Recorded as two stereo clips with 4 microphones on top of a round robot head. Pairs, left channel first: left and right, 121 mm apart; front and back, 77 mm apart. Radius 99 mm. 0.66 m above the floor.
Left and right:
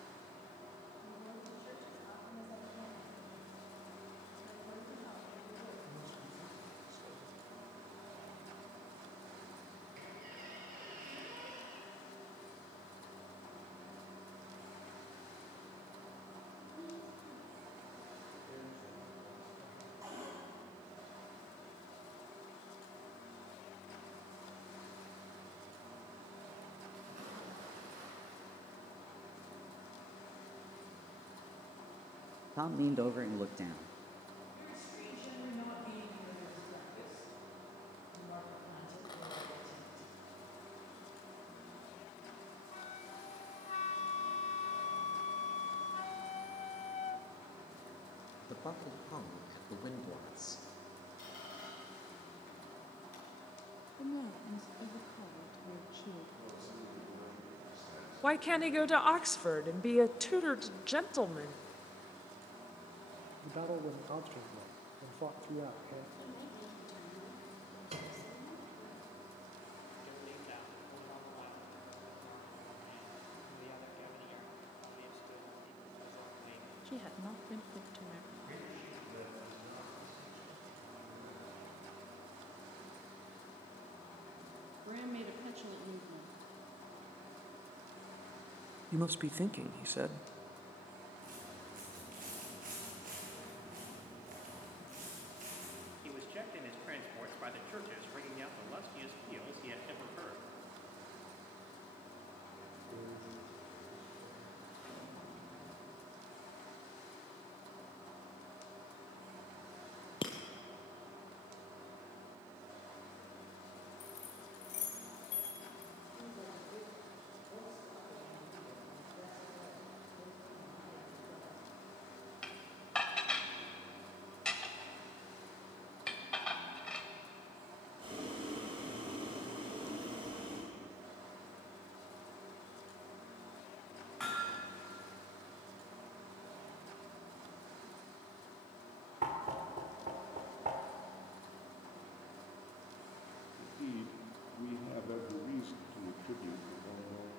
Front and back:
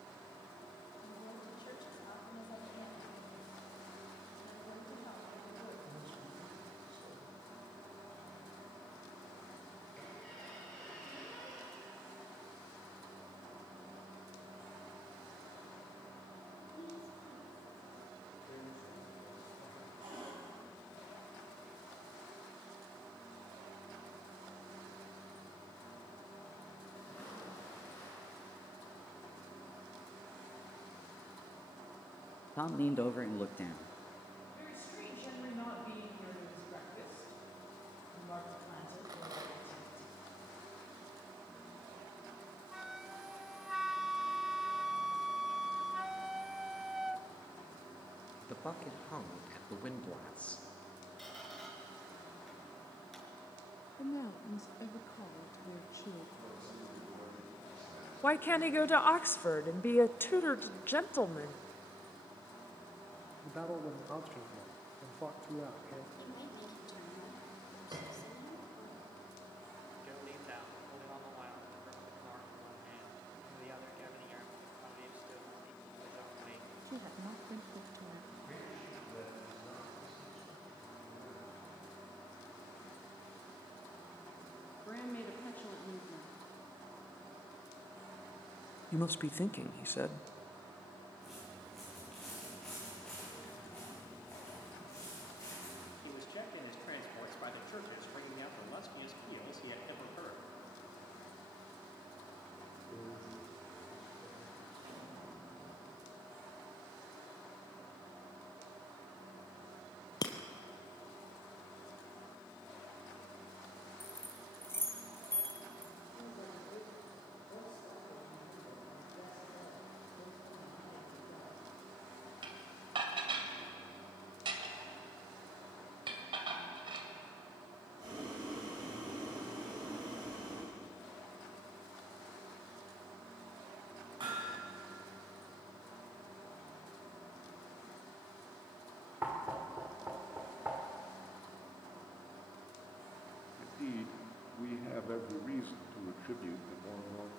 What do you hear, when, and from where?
1.0 s a woman speaking: 20° left, 4.5 m
5.8 s a man speaking: 150° right, 3 m
9.9 s a squeak: 85° right, 4 m
16.6 s a woman speaking: 10° right, 8 m
18.5 s a man speaking: 15° right, 3.5 m
20.0 s a cupboard door: 155° right, 6 m
26.9 s a splash: 70° right, 6.5 m
32.6 s a man speaking: 40° right, 0.5 m
34.5 s a woman speaking: 60° left, 4.5 m
39.0 s a rattle: 145° left, 2 m
42.7 s a flute: 95° left, 0.5 m
48.4 s a man speaking: 60° left, 1.3 m
51.2 s a squeak: 90° left, 5.5 m
54.0 s a woman speaking: 40° left, 0.8 m
56.4 s a man speaking: 145° right, 9.5 m
58.2 s a woman speaking: 5° left, 0.5 m
63.4 s a man speaking: 95° right, 0.8 m
66.2 s a woman speaking: 25° left, 2 m
67.9 s a piano: 125° right, 1.9 m
70.0 s a man speaking: 110° left, 2.5 m
76.8 s a woman speaking: 175° left, 1.2 m
78.3 s a man speaking: 90° right, 3 m
84.8 s a woman speaking: 70° right, 1.3 m
88.9 s a man speaking: 30° right, 0.6 m
91.2 s footsteps: 95° right, 6.5 m; by 95.9 s 55° right, 6.5 m
96.0 s a man speaking: 15° right, 1.8 m
102.9 s a man speaking: 85° right, 2.5 m
104.7 s a gunshot: 170° left, 9 m
110.2 s breaking glass: 30° left, 1.4 m
114.0 s keys jangling: 60° left, 3 m
116.2 s a man speaking: 5° left, 3 m
122.4 s dishes clattering: 175° left, 2 m
128.0 s boiling: 135° right, 4 m
134.2 s hammering: 175° left, 6 m
139.2 s knocking: 105° right, 2 m
143.6 s a man speaking: 65° left, 1.3 m